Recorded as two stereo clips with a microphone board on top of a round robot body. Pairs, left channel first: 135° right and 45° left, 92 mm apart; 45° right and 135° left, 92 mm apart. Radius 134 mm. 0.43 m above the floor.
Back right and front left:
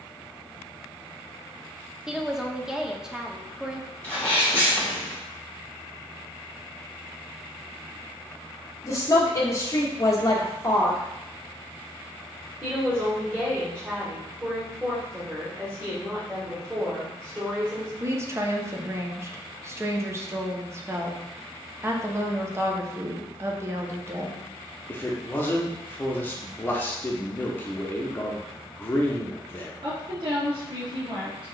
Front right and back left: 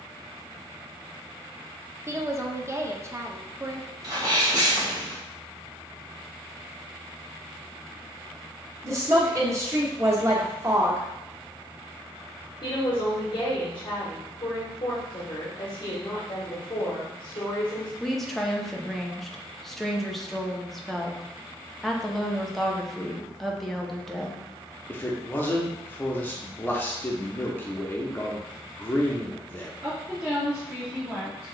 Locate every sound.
2.1 s a woman speaking: 125° left, 0.8 m
4.0 s a sneeze: 155° left, 1.9 m
8.8 s a woman speaking: straight behind, 1.6 m
12.6 s a woman speaking: 20° right, 1.4 m
18.0 s a woman speaking: 40° left, 0.9 m
24.9 s a man speaking: 90° right, 0.9 m
29.8 s a woman speaking: 40° left, 2 m